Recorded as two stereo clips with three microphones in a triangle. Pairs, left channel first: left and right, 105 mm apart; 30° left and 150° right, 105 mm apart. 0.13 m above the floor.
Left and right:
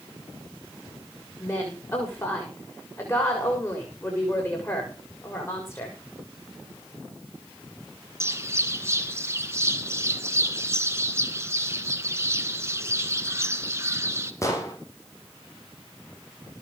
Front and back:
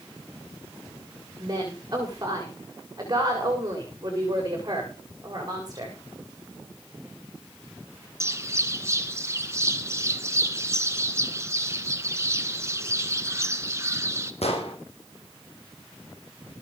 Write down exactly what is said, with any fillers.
Men, oh fine. A god only would be worthy of her, or a monster.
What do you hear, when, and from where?
1.4 s a woman speaking: 155° left, 7.5 m
8.2 s a bird: 125° right, 1.2 m
14.4 s an explosion: 30° left, 4 m